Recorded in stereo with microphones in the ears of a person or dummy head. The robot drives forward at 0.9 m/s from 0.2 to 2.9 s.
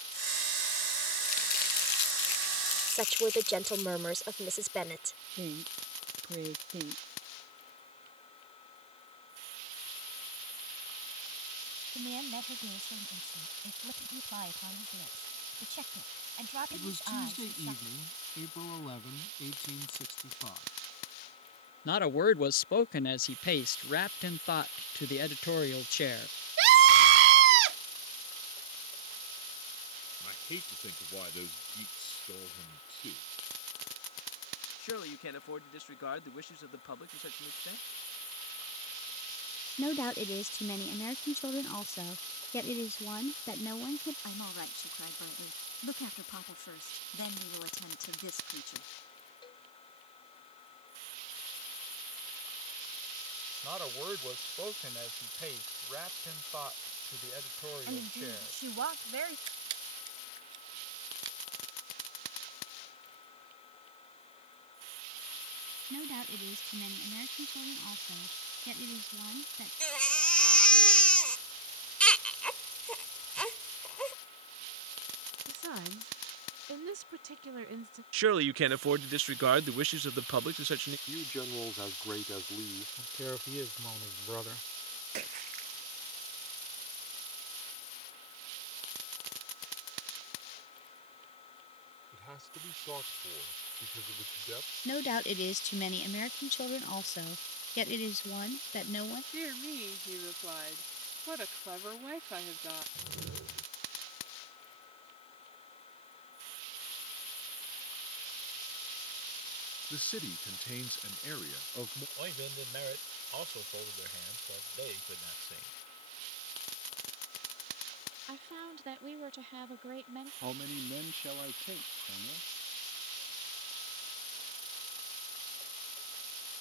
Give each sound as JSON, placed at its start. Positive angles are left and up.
{"t": 1.2, "sound": "chopping", "side_deg": 45}
{"t": 2.9, "sound": "a woman speaking", "side_deg": 0}
{"t": 5.4, "sound": "a woman speaking", "side_deg": -30}
{"t": 11.9, "sound": "a woman speaking", "side_deg": -40}
{"t": 16.7, "sound": "a man speaking", "side_deg": 35}
{"t": 21.9, "sound": "a man speaking", "side_deg": 50}
{"t": 26.6, "sound": "a scream", "side_deg": -70}
{"t": 30.2, "sound": "a man speaking", "side_deg": 25}
{"t": 34.8, "sound": "a man speaking", "side_deg": 60}
{"t": 39.8, "sound": "a woman speaking", "side_deg": 15}
{"t": 44.2, "sound": "a woman speaking", "side_deg": 70}
{"t": 49.4, "sound": "a cowbell", "side_deg": 25}
{"t": 53.6, "sound": "a man speaking", "side_deg": -10}
{"t": 57.9, "sound": "a woman speaking", "side_deg": -65}
{"t": 59.5, "sound": "a camera shutter", "side_deg": -30}
{"t": 65.9, "sound": "a woman speaking", "side_deg": -65}
{"t": 69.8, "sound": "a baby crying", "side_deg": 5}
{"t": 75.5, "sound": "a woman speaking", "side_deg": -70}
{"t": 78.1, "sound": "a man speaking", "side_deg": -65}
{"t": 81.1, "sound": "a man speaking", "side_deg": 5}
{"t": 83.0, "sound": "a man speaking", "side_deg": 0}
{"t": 85.2, "sound": "a splash", "side_deg": -45}
{"t": 92.1, "sound": "a man speaking", "side_deg": -5}
{"t": 94.8, "sound": "a woman speaking", "side_deg": 40}
{"t": 99.3, "sound": "a woman speaking", "side_deg": -10}
{"t": 103.0, "sound": "a whoosh", "side_deg": -85}
{"t": 109.9, "sound": "a man speaking", "side_deg": 5}
{"t": 112.2, "sound": "a man speaking", "side_deg": -55}
{"t": 118.3, "sound": "a woman speaking", "side_deg": -40}
{"t": 120.4, "sound": "a man speaking", "side_deg": -40}